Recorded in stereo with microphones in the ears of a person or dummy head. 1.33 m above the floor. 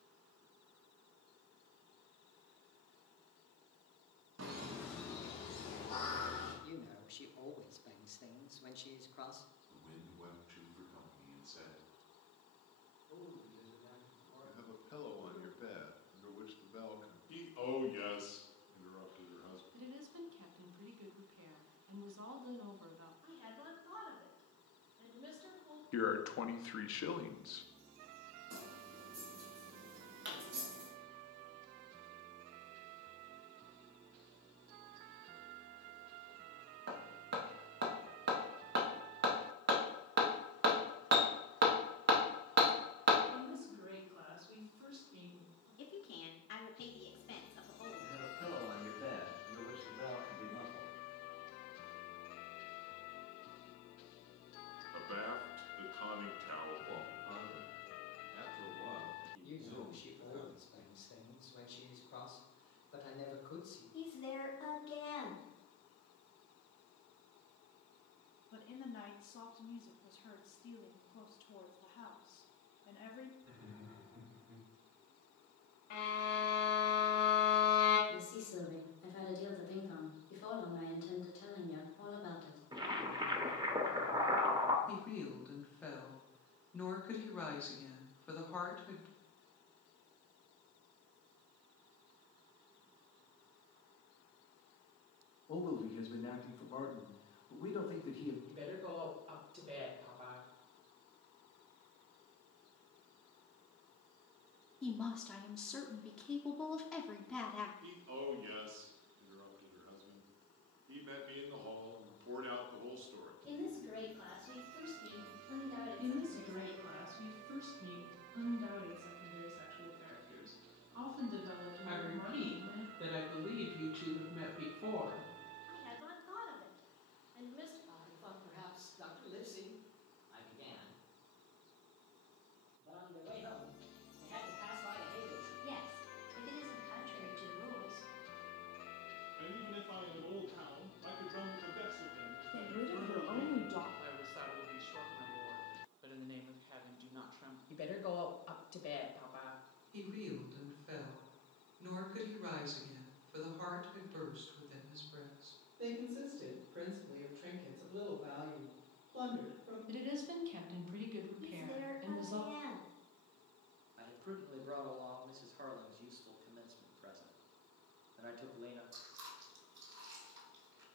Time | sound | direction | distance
4.4 | laughter | 70° right (ahead or behind) | 0.7 m
6.6 | a man speaking | 55° left (ahead or behind) | 0.7 m
9.7 | a man speaking | 60° right (ahead or behind) | 1.8 m
13.1 | a man speaking | 55° left (ahead or behind) | 1.7 m
14.4 | a man speaking | 30° left (ahead or behind) | 0.7 m
17.3 | a man speaking | 70° left (ahead or behind) | 1.2 m
19.7 | a woman speaking | 75° right (ahead or behind) | 0.6 m
23.2 | a woman speaking | 25° right (ahead or behind) | 1.3 m
25.9 | a man speaking | 60° left (ahead or behind) | 0.6 m
28.5 | keys jangling | 70° right (ahead or behind) | 2 m
30.2 | a pop | 60° right (ahead or behind) | 0.9 m
36.9 | hammering | 60° right (ahead or behind) | 0.6 m
43.3 | a woman speaking | 85° right | 2 m
45.8 | a woman speaking | 55° left (ahead or behind) | 0.6 m
48.0 | a man speaking | 25° right (ahead or behind) | 2.0 m
54.9 | a man speaking | 85° right | 0.7 m
56.9 | a man speaking | 75° right (ahead or behind) | 1.9 m
59.4 | a man speaking | 65° left (ahead or behind) | 2.5 m
63.9 | a woman speaking | 20° left (ahead or behind) | 1.4 m
68.5 | a woman speaking | 50° left (ahead or behind) | 0.5 m
73.4 | laughter | 60° right (ahead or behind) | 2 m
75.9 | a violin | 50° left (ahead or behind) | 1.2 m
78.1 | a woman speaking | 55° left (ahead or behind) | 2 m
82.7 | boiling | 20° right (ahead or behind) | 0.6 m
84.9 | a woman speaking | 5° left (ahead or behind) | 0.9 m
95.5 | a man speaking | 25° left (ahead or behind) | 0.9 m
98.5 | a woman speaking | 30° right (ahead or behind) | 1.6 m
104.8 | a woman speaking | 5° left (ahead or behind) | 0.5 m
107.8 | a man speaking | 70° right (ahead or behind) | 0.9 m
113.4 | a woman speaking | 30° right (ahead or behind) | 1.7 m
116.0 | a woman speaking | 85° right | 1.4 m
121.8 | a woman speaking | 25° right (ahead or behind) | 0.8 m
125.7 | a woman speaking | 15° right (ahead or behind) | 1.1 m
127.9 | a man speaking | 20° right (ahead or behind) | 1.2 m
132.8 | a man speaking | 55° right (ahead or behind) | 0.9 m
135.6 | a woman speaking | 20° right (ahead or behind) | 1.0 m
139.4 | a man speaking | 60° right (ahead or behind) | 0.5 m
142.5 | a woman speaking | 70° left (ahead or behind) | 0.6 m
144.0 | a woman speaking | 20° right (ahead or behind) | 0.6 m
147.7 | a woman speaking | 65° left (ahead or behind) | 0.8 m
149.9 | a woman speaking | 65° right (ahead or behind) | 1.8 m
155.8 | a woman speaking | 75° right (ahead or behind) | 1.9 m
159.9 | a woman speaking | 45° right (ahead or behind) | 0.9 m
161.4 | a woman speaking | 70° right (ahead or behind) | 1.6 m
164.0 | a man speaking | 50° right (ahead or behind) | 0.7 m
168.9 | chewing | 60° right (ahead or behind) | 0.9 m